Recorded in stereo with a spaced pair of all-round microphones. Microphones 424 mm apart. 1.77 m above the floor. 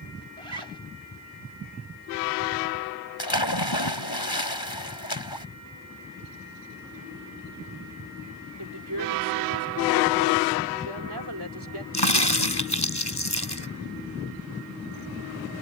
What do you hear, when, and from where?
0.4 s a zipper: 80° right
3.2 s a splash: 65° left (ahead or behind)
8.6 s a woman speaking: 65° right (ahead or behind)
11.9 s a crack: 70° left (ahead or behind)